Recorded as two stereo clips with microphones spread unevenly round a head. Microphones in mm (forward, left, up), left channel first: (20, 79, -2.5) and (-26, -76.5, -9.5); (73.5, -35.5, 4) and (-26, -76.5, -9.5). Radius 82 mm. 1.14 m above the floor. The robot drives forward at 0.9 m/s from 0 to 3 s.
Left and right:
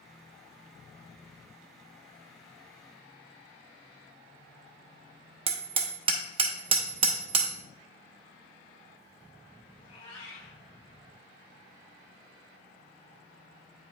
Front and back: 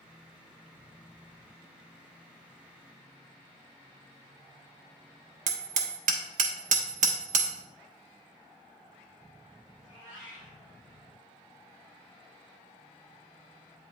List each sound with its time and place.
5.5 s hammering: 165° right, 0.8 m
9.8 s a cat meowing: 125° left, 4 m